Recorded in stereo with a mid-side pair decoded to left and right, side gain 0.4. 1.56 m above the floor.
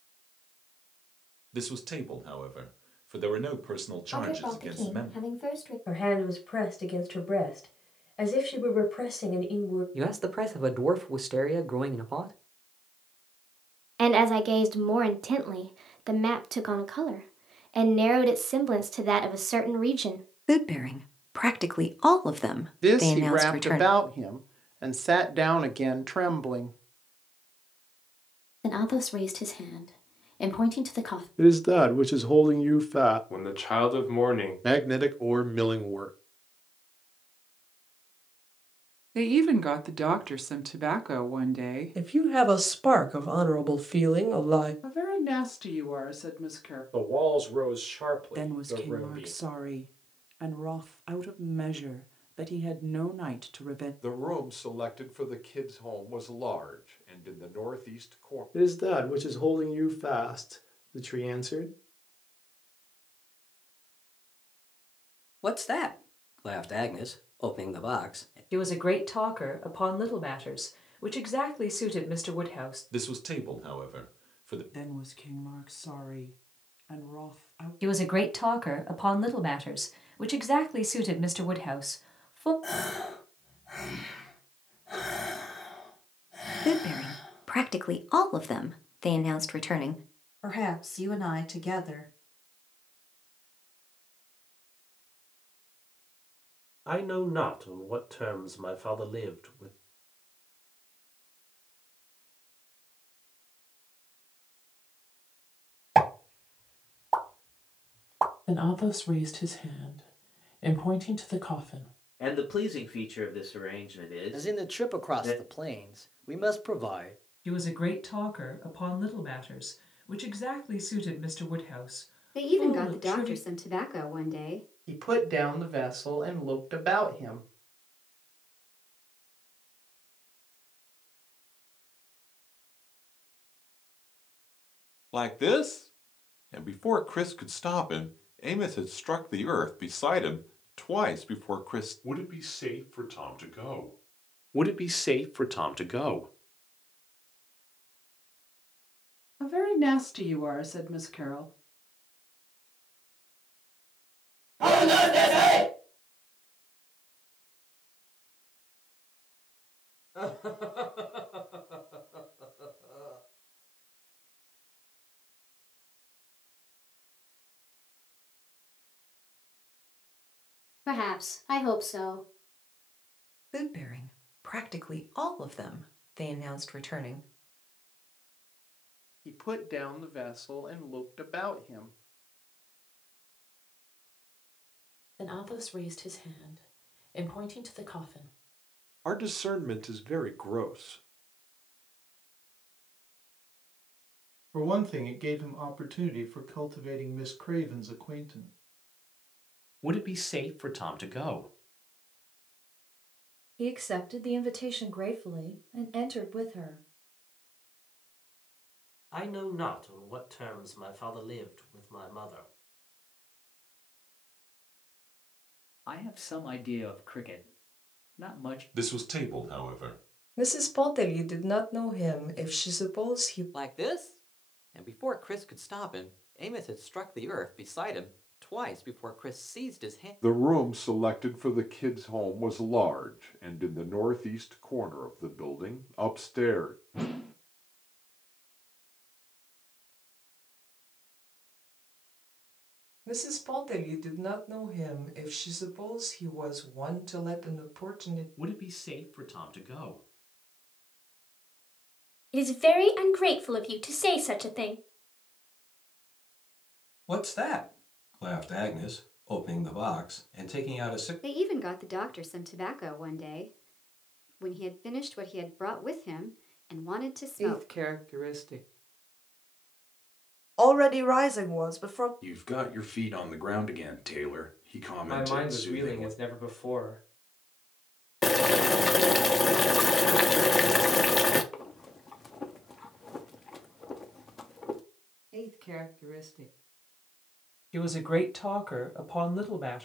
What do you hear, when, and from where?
1.5 s a man speaking: 55° right, 0.9 m
4.1 s a woman speaking: 50° left, 1.4 m
5.9 s a woman speaking: 50° left, 1.4 m
9.9 s a man speaking: 35° right, 0.7 m
14.0 s a woman speaking: 55° right, 0.6 m
20.5 s a woman speaking: 20° left, 0.5 m
22.8 s a woman speaking: 40° right, 0.5 m
28.6 s a woman speaking: 60° left, 0.8 m
31.4 s a man speaking: 5° left, 0.5 m
33.3 s a man speaking: 55° left, 0.9 m
34.6 s a man speaking: 10° right, 0.5 m
39.1 s a woman speaking: 50° right, 0.6 m
42.0 s a woman speaking: 15° right, 0.8 m
44.8 s a woman speaking: 60° left, 0.8 m
46.9 s a man speaking: 65° right, 1.0 m
48.3 s a woman speaking: 35° right, 0.6 m
54.0 s a man speaking: 40° left, 0.9 m
58.5 s a man speaking: 40° left, 0.8 m
65.4 s a man speaking: 40° left, 0.7 m
68.5 s a woman speaking: 30° left, 0.9 m
72.9 s a man speaking: 55° right, 0.8 m
74.7 s a woman speaking: 40° left, 1.3 m
77.8 s a woman speaking: 5° left, 0.9 m
82.6 s a gasp: 50° left, 1.4 m
86.7 s a woman speaking: 55° left, 0.6 m
90.4 s a woman speaking: 55° left, 1.4 m
96.9 s a man speaking: straight ahead, 0.7 m
106.0 s a pop: 35° right, 0.9 m
108.5 s a woman speaking: 50° left, 1.4 m
112.2 s a man speaking: 70° left, 0.7 m
114.3 s a man speaking: 5° left, 0.6 m
117.5 s a woman speaking: 45° left, 1.5 m
122.3 s a woman speaking: 60° left, 1.2 m
124.9 s a woman speaking: 65° right, 1.1 m
135.1 s a man speaking: 60° left, 0.6 m
142.0 s a man speaking: 45° left, 1.2 m
144.5 s a man speaking: 20° left, 0.6 m
149.4 s a woman speaking: 35° left, 1.2 m
154.6 s a shout: 70° right, 1.4 m
160.2 s laughter: 40° left, 1.4 m
170.9 s a woman speaking: 65° left, 1.1 m
173.5 s a woman speaking: 25° left, 0.9 m
179.2 s a woman speaking: 55° left, 0.7 m
185.2 s a woman speaking: 50° left, 1.3 m
189.1 s a man speaking: 55° right, 0.7 m
194.5 s a man speaking: 70° right, 1.4 m
199.8 s a man speaking: 15° left, 0.9 m
203.6 s a woman speaking: 50° right, 0.9 m
209.1 s a man speaking: 45° left, 1.4 m
215.9 s a man speaking: 65° left, 0.9 m
218.7 s a man speaking: 65° right, 1.2 m
220.4 s a woman speaking: 25° left, 0.9 m
223.5 s a man speaking: 20° left, 0.7 m
230.2 s a man speaking: 20° left, 0.5 m
236.9 s a whoosh: 10° left, 0.5 m
243.1 s a woman speaking: 65° right, 1.3 m
248.4 s a man speaking: 45° left, 1.5 m
252.3 s a woman speaking: 30° left, 0.9 m
257.1 s a man speaking: 50° left, 1.4 m
261.2 s a woman speaking: 30° left, 0.7 m
267.4 s a man speaking: 55° right, 0.7 m
270.6 s a woman speaking: 10° left, 0.8 m
272.2 s a man speaking: 55° left, 0.9 m
275.1 s a man speaking: 65° left, 1.2 m
278.2 s boiling: 35° left, 0.5 m
281.5 s breathing: 40° left, 0.5 m
285.3 s a man speaking: 60° right, 1.2 m
287.7 s a woman speaking: 25° left, 0.9 m